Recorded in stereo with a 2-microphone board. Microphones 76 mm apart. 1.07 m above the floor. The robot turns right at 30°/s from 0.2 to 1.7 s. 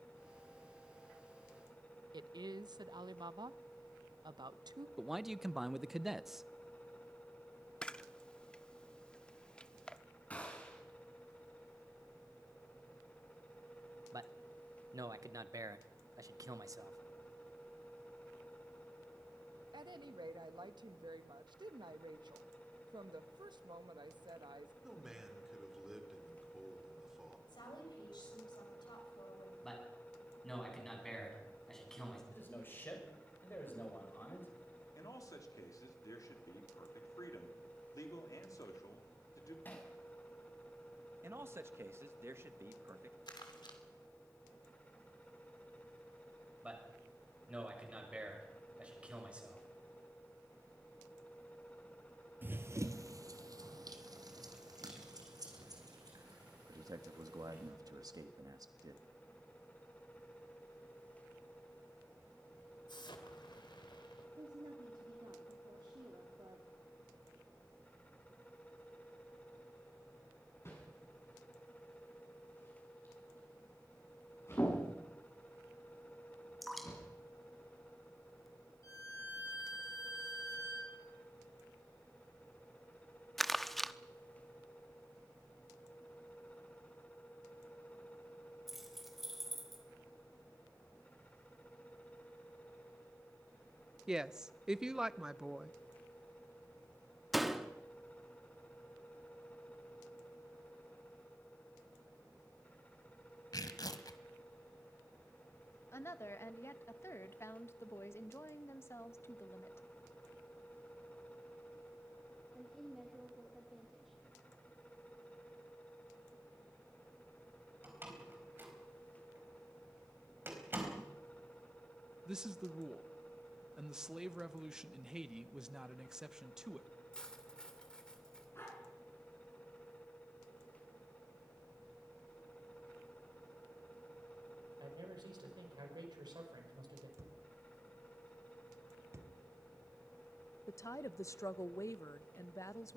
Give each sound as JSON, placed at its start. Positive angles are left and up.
{"t": 2.1, "sound": "a woman speaking", "side_deg": -65, "distance_m": 0.6}
{"t": 5.0, "sound": "a man speaking", "side_deg": -5, "distance_m": 0.6}
{"t": 7.8, "sound": "a camera shutter", "side_deg": 10, "distance_m": 0.7}
{"t": 10.3, "sound": "a gunshot", "side_deg": 20, "distance_m": 4.0}
{"t": 14.1, "sound": "a man speaking", "side_deg": -45, "distance_m": 1.0}
{"t": 19.7, "sound": "a woman speaking", "side_deg": -75, "distance_m": 1.2}
{"t": 24.8, "sound": "a man speaking", "side_deg": -5, "distance_m": 3.5}
{"t": 27.5, "sound": "a woman speaking", "side_deg": 70, "distance_m": 6.5}
{"t": 29.6, "sound": "a man speaking", "side_deg": 5, "distance_m": 8.0}
{"t": 32.3, "sound": "a man speaking", "side_deg": 30, "distance_m": 6.5}
{"t": 35.0, "sound": "a man speaking", "side_deg": 50, "distance_m": 3.0}
{"t": 39.6, "sound": "hammering", "side_deg": 25, "distance_m": 5.5}
{"t": 41.2, "sound": "a man speaking", "side_deg": -35, "distance_m": 1.5}
{"t": 43.3, "sound": "crumpling", "side_deg": 80, "distance_m": 3.0}
{"t": 46.6, "sound": "a man speaking", "side_deg": -15, "distance_m": 6.5}
{"t": 52.4, "sound": "running footsteps", "side_deg": -25, "distance_m": 1.2}
{"t": 56.7, "sound": "a man speaking", "side_deg": -55, "distance_m": 1.5}
{"t": 62.9, "sound": "an explosion", "side_deg": 85, "distance_m": 2.5}
{"t": 64.4, "sound": "a woman speaking", "side_deg": -65, "distance_m": 2.5}
{"t": 70.7, "sound": "a whoosh", "side_deg": 35, "distance_m": 8.0}
{"t": 76.6, "sound": "dripping", "side_deg": 0, "distance_m": 3.5}
{"t": 78.8, "sound": "a violin", "side_deg": 45, "distance_m": 6.0}
{"t": 83.4, "sound": "crumpling", "side_deg": 0, "distance_m": 0.8}
{"t": 88.7, "sound": "keys jangling", "side_deg": 0, "distance_m": 3.5}
{"t": 94.1, "sound": "a woman speaking", "side_deg": -10, "distance_m": 0.6}
{"t": 97.3, "sound": "a door slam", "side_deg": 0, "distance_m": 1.4}
{"t": 103.5, "sound": "tearing paper", "side_deg": 60, "distance_m": 1.4}
{"t": 105.9, "sound": "a woman speaking", "side_deg": 35, "distance_m": 1.2}
{"t": 112.5, "sound": "a woman speaking", "side_deg": 0, "distance_m": 2.0}
{"t": 117.8, "sound": "a door slam", "side_deg": -30, "distance_m": 4.5}
{"t": 122.2, "sound": "a man speaking", "side_deg": -10, "distance_m": 0.9}
{"t": 127.1, "sound": "cutlery clinking", "side_deg": 10, "distance_m": 2.5}
{"t": 128.6, "sound": "a dog barking", "side_deg": 30, "distance_m": 5.5}
{"t": 134.8, "sound": "a man speaking", "side_deg": -70, "distance_m": 4.5}
{"t": 137.2, "sound": "a thud", "side_deg": -40, "distance_m": 1.0}
{"t": 140.7, "sound": "a woman speaking", "side_deg": 40, "distance_m": 0.7}